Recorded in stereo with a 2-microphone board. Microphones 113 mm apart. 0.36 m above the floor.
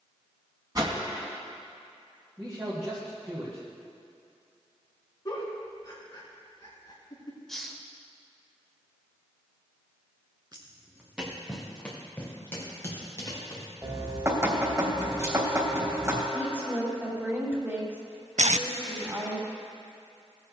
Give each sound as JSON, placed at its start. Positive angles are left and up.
{"t": 0.8, "sound": "a whoosh", "side_deg": -35, "distance_m": 2.5}
{"t": 2.4, "sound": "a man speaking", "side_deg": -35, "distance_m": 2.0}
{"t": 5.2, "sound": "a giggle", "side_deg": 35, "distance_m": 3.0}
{"t": 7.5, "sound": "a hiss", "side_deg": 5, "distance_m": 1.0}
{"t": 10.5, "sound": "footsteps", "side_deg": -35, "distance_m": 2.0}
{"t": 13.8, "sound": "dripping", "side_deg": -30, "distance_m": 3.5}
{"t": 16.3, "sound": "a woman speaking", "side_deg": -20, "distance_m": 2.5}
{"t": 18.4, "sound": "tape being pulled", "side_deg": -80, "distance_m": 0.5}